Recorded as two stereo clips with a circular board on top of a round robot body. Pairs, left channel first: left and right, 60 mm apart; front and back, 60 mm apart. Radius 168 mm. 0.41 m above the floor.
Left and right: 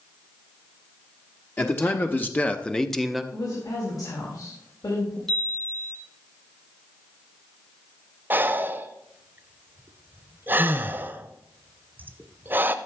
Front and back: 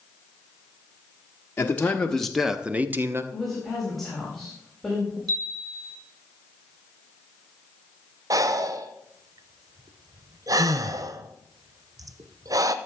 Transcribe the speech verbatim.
At the time of his death in eighteen It was a peasant's house, but in Po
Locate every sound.
1.6 s a man speaking: 50° left, 1.7 m; by 3.2 s straight behind, 1.5 m
3.3 s a woman speaking: 85° left, 4 m
5.3 s a chime: 175° left, 1.6 m
8.3 s breathing: 150° right, 0.6 m